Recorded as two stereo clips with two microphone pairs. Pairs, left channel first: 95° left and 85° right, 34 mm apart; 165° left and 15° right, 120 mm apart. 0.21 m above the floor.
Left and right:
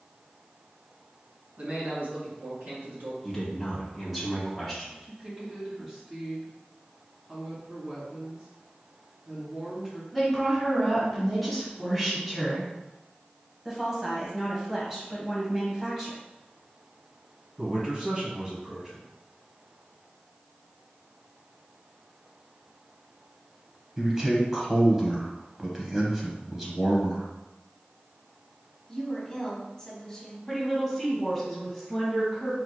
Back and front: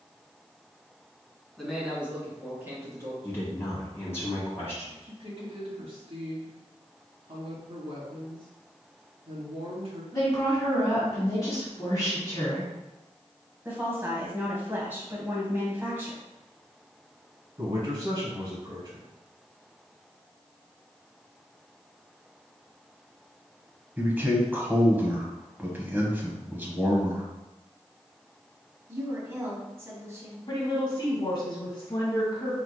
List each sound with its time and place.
1.6 s a man speaking: 105° right, 2 m; by 3.1 s 80° right, 3 m
3.2 s a woman speaking: 155° right, 1.5 m
5.0 s a woman speaking: 15° right, 2 m
10.1 s a woman speaking: 165° right, 1.5 m
13.7 s a woman speaking: 55° right, 1.4 m
17.6 s a man speaking: 35° right, 1.2 m
24.0 s a man speaking: 50° right, 1.1 m
28.9 s a woman speaking: 30° left, 1.4 m
30.5 s a woman speaking: 175° left, 1.8 m